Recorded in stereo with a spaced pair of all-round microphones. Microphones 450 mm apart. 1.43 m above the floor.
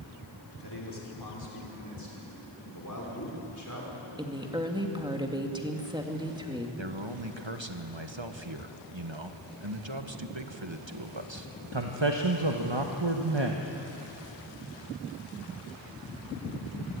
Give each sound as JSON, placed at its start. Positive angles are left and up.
{"t": 0.6, "sound": "a man speaking", "side_deg": 55, "distance_m": 5.5}
{"t": 4.2, "sound": "a woman speaking", "side_deg": -10, "distance_m": 2.0}
{"t": 6.8, "sound": "a man speaking", "side_deg": -70, "distance_m": 1.5}
{"t": 11.7, "sound": "a man speaking", "side_deg": -65, "distance_m": 1.4}